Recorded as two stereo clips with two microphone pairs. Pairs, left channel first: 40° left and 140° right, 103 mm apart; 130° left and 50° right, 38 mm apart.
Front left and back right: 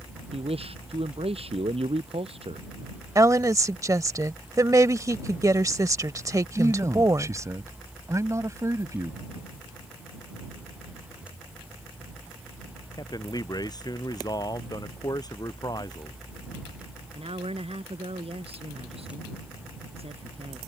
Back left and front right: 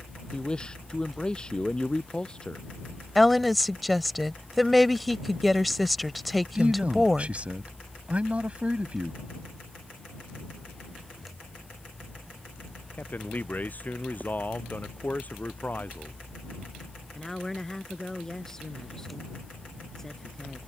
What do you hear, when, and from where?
0.3 s a man speaking: 160° right
3.1 s a woman speaking: 145° right
6.5 s a man speaking: 95° right
13.0 s a man speaking: 90° left
17.1 s a woman speaking: 150° right